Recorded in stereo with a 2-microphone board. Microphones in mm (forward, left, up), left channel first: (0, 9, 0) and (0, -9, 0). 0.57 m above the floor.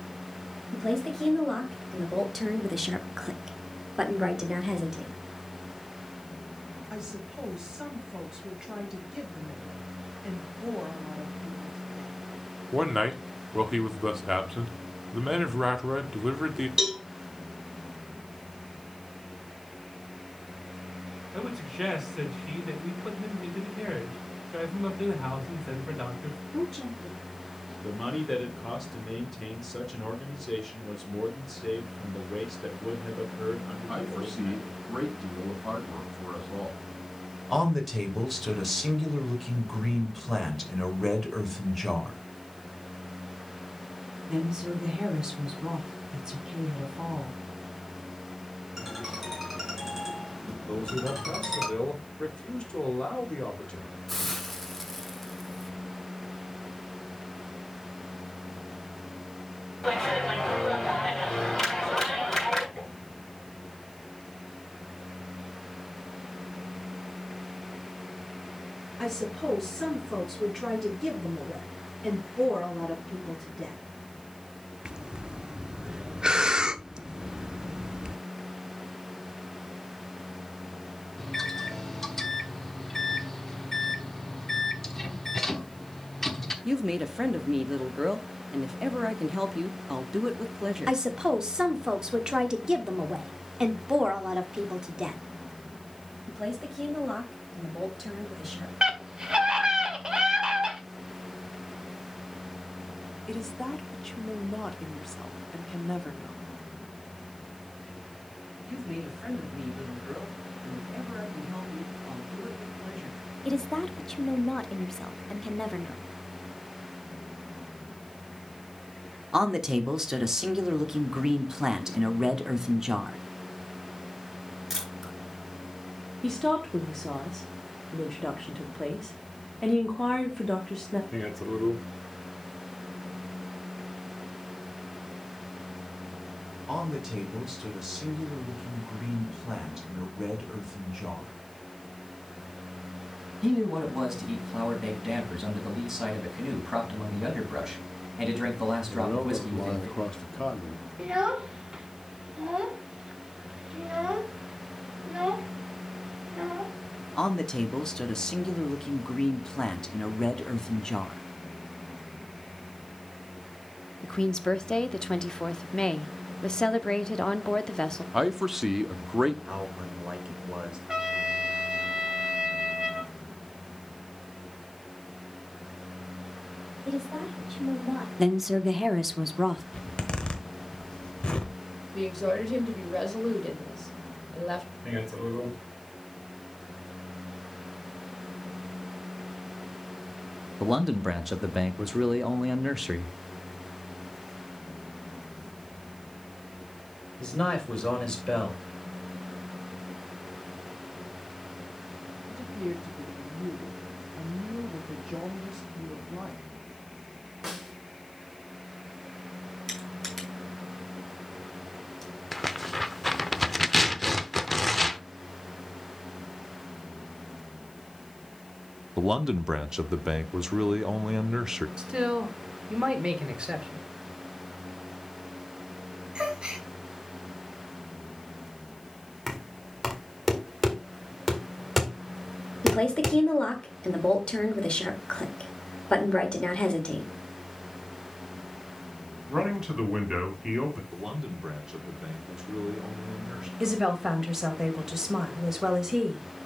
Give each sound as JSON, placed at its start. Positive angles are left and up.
{"t": 0.7, "sound": "a woman speaking", "side_deg": 5, "distance_m": 3.5}
{"t": 6.9, "sound": "a woman speaking", "side_deg": -35, "distance_m": 2.5}
{"t": 12.7, "sound": "a man speaking", "side_deg": -20, "distance_m": 1.2}
{"t": 16.8, "sound": "a cowbell", "side_deg": -20, "distance_m": 3.0}
{"t": 21.3, "sound": "a man speaking", "side_deg": -15, "distance_m": 5.0}
{"t": 26.5, "sound": "a woman speaking", "side_deg": -5, "distance_m": 5.5}
{"t": 27.8, "sound": "a man speaking", "side_deg": 10, "distance_m": 1.6}
{"t": 33.9, "sound": "a man speaking", "side_deg": -10, "distance_m": 5.5}
{"t": 37.5, "sound": "a man speaking", "side_deg": 0, "distance_m": 2.5}
{"t": 44.3, "sound": "a woman speaking", "side_deg": -35, "distance_m": 4.0}
{"t": 48.8, "sound": "a ringtone", "side_deg": -15, "distance_m": 4.5}
{"t": 50.7, "sound": "a man speaking", "side_deg": 60, "distance_m": 2.0}
{"t": 54.1, "sound": "a hiss", "side_deg": 5, "distance_m": 1.4}
{"t": 59.8, "sound": "a clap", "side_deg": 15, "distance_m": 3.5}
{"t": 62.8, "sound": "tapping", "side_deg": 10, "distance_m": 5.5}
{"t": 69.0, "sound": "a woman speaking", "side_deg": 0, "distance_m": 5.0}
{"t": 74.8, "sound": "breathing", "side_deg": -50, "distance_m": 0.6}
{"t": 81.2, "sound": "a microwave", "side_deg": 15, "distance_m": 1.0}
{"t": 86.7, "sound": "a woman speaking", "side_deg": -25, "distance_m": 0.8}
{"t": 90.9, "sound": "a woman speaking", "side_deg": -45, "distance_m": 1.3}
{"t": 96.3, "sound": "a woman speaking", "side_deg": -5, "distance_m": 3.5}
{"t": 98.8, "sound": "a scream", "side_deg": -45, "distance_m": 2.0}
{"t": 103.3, "sound": "a woman speaking", "side_deg": 10, "distance_m": 1.0}
{"t": 108.7, "sound": "a woman speaking", "side_deg": -20, "distance_m": 6.0}
{"t": 113.5, "sound": "a woman speaking", "side_deg": 20, "distance_m": 0.7}
{"t": 119.3, "sound": "a man speaking", "side_deg": -30, "distance_m": 1.1}
{"t": 124.7, "sound": "a camera shutter", "side_deg": -10, "distance_m": 3.5}
{"t": 126.2, "sound": "a woman speaking", "side_deg": 5, "distance_m": 1.1}
{"t": 131.1, "sound": "a man speaking", "side_deg": 5, "distance_m": 1.2}
{"t": 136.7, "sound": "a man speaking", "side_deg": -25, "distance_m": 2.0}
{"t": 143.4, "sound": "a man speaking", "side_deg": -15, "distance_m": 4.0}
{"t": 148.9, "sound": "a man speaking", "side_deg": 30, "distance_m": 1.0}
{"t": 151.0, "sound": "a child speaking", "side_deg": -50, "distance_m": 0.6}
{"t": 157.2, "sound": "a man speaking", "side_deg": 30, "distance_m": 0.9}
{"t": 164.0, "sound": "a woman speaking", "side_deg": 35, "distance_m": 0.7}
{"t": 168.1, "sound": "a man speaking", "side_deg": -20, "distance_m": 0.6}
{"t": 169.4, "sound": "a man speaking", "side_deg": -60, "distance_m": 1.9}
{"t": 170.9, "sound": "a trumpet", "side_deg": -40, "distance_m": 1.6}
{"t": 176.8, "sound": "a woman speaking", "side_deg": -20, "distance_m": 3.5}
{"t": 178.2, "sound": "a woman speaking", "side_deg": -15, "distance_m": 0.8}
{"t": 179.7, "sound": "a zipper", "side_deg": 65, "distance_m": 1.1}
{"t": 181.9, "sound": "a woman speaking", "side_deg": 5, "distance_m": 2.5}
{"t": 184.8, "sound": "a man speaking", "side_deg": -10, "distance_m": 4.0}
{"t": 190.6, "sound": "a man speaking", "side_deg": -10, "distance_m": 0.6}
{"t": 197.2, "sound": "a man speaking", "side_deg": 40, "distance_m": 3.0}
{"t": 202.3, "sound": "a woman speaking", "side_deg": -10, "distance_m": 2.5}
{"t": 207.4, "sound": "a snare drum", "side_deg": -15, "distance_m": 3.0}
{"t": 209.7, "sound": "crushing", "side_deg": 10, "distance_m": 5.5}
{"t": 212.3, "sound": "tearing paper", "side_deg": 5, "distance_m": 0.6}
{"t": 219.0, "sound": "a man speaking", "side_deg": -30, "distance_m": 0.7}
{"t": 221.8, "sound": "a man speaking", "side_deg": -60, "distance_m": 1.5}
{"t": 226.2, "sound": "a gasp", "side_deg": -55, "distance_m": 3.0}
{"t": 229.3, "sound": "knocking", "side_deg": 5, "distance_m": 1.6}
{"t": 232.6, "sound": "a woman speaking", "side_deg": 65, "distance_m": 1.9}
{"t": 239.3, "sound": "a man speaking", "side_deg": -30, "distance_m": 3.0}
{"t": 240.9, "sound": "a man speaking", "side_deg": -35, "distance_m": 1.7}
{"t": 243.6, "sound": "a woman speaking", "side_deg": -25, "distance_m": 2.0}